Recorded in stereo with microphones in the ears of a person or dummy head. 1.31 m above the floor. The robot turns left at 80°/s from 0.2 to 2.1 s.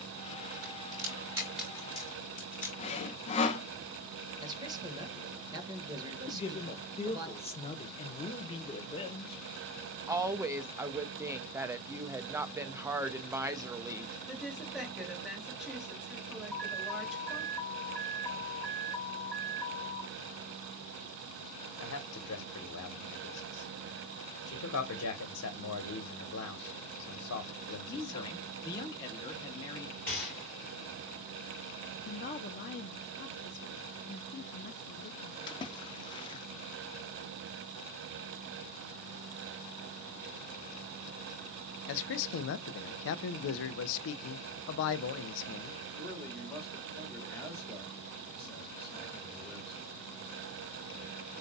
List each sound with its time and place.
0.6 s a crack: 75° right (ahead or behind), 4 m; by 2.7 s 40° left (ahead or behind), 4 m
2.8 s sawing: 30° left (ahead or behind), 0.6 m
4.4 s a man speaking: 20° right (ahead or behind), 1.4 m
6.3 s a man speaking: 30° left (ahead or behind), 0.9 m
10.1 s a woman speaking: 10° right (ahead or behind), 0.5 m
14.3 s a woman speaking: centre (ahead or behind), 2.5 m
16.5 s an alarm: 15° left (ahead or behind), 1.6 m
21.8 s a man speaking: 75° left (ahead or behind), 1.3 m
27.9 s a man speaking: 20° left (ahead or behind), 1.0 m
30.1 s a gunshot: 15° left (ahead or behind), 4 m
32.0 s a woman speaking: 45° left (ahead or behind), 0.7 m
35.5 s a splash: 25° left (ahead or behind), 0.5 m
41.9 s a man speaking: 65° left (ahead or behind), 0.5 m
46.0 s a man speaking: 10° left (ahead or behind), 2 m